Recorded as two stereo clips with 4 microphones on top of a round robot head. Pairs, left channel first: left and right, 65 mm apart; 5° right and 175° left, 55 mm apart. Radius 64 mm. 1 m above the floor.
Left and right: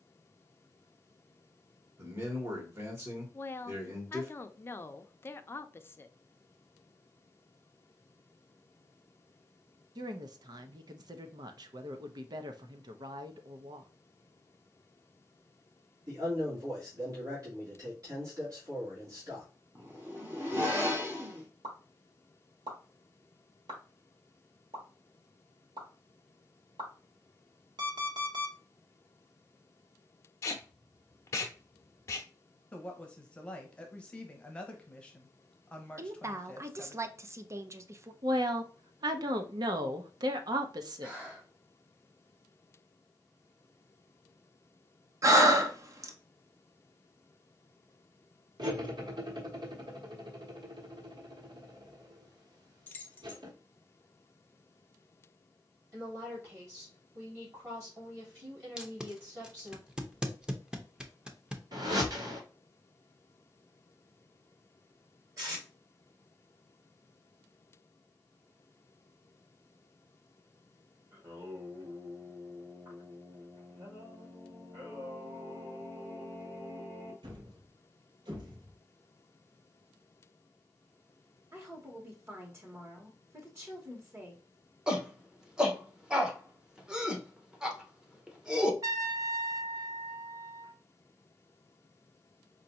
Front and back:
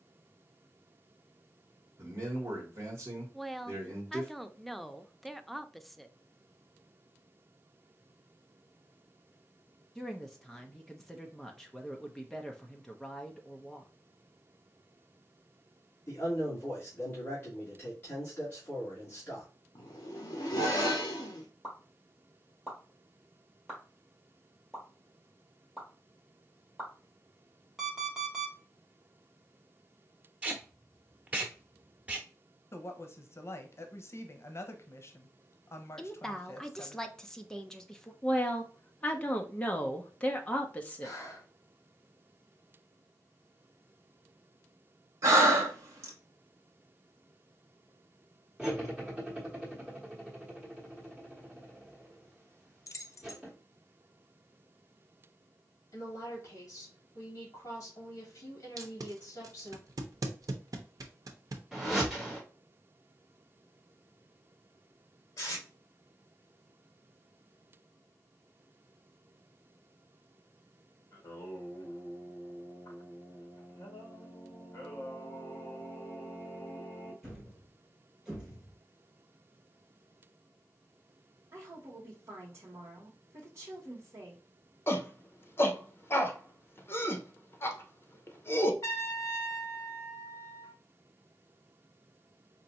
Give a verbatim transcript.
The men were advancing Well, their I indif- don't know. They're opposite. During this time, he considered much whether it would be better for him to ride or walk. The unknown voice then directed me to take ten steps forward and stop. So what was his delight at receiving another commission on March In Bow, I twenty-fifth, dislike to see dangers before. Well, I don't know. They're opposite. In the latter case, we need cross only a few intermediate steps in I hope it will be fine tomorrow, for the children's sake.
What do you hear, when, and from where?
2.0 s a man speaking: 140° right, 1.4 m
3.3 s a woman speaking: 85° left, 0.5 m
9.9 s a woman speaking: 85° right, 0.6 m
16.1 s a man speaking: 60° right, 2 m
19.8 s a zipper: 20° right, 0.8 m
21.6 s a pop: 95° right, 1.3 m
27.8 s an alarm clock: 95° right, 1.0 m
30.4 s tape being pulled: 120° left, 0.7 m
32.7 s a woman speaking: 20° left, 0.8 m
36.0 s a woman speaking: 75° right, 0.5 m
38.2 s a woman speaking: 70° right, 0.6 m
41.0 s breathing: 25° right, 2 m
45.2 s breathing: 130° right, 0.8 m
48.6 s cutlery clinking: 100° right, 1.4 m
52.9 s keys jangling: 25° left, 0.5 m
55.9 s a woman speaking: 35° right, 3 m
58.8 s tape being pulled: 170° right, 0.8 m
61.7 s a whoosh: 95° right, 1.6 m
65.4 s tape being pulled: 45° right, 3 m
71.1 s singing: 40° right, 1.9 m
77.2 s a thud: 90° right, 1.2 m
81.5 s a woman speaking: 140° right, 1.4 m
84.9 s a shout: 15° right, 1.0 m
88.8 s a trumpet: 45° right, 0.6 m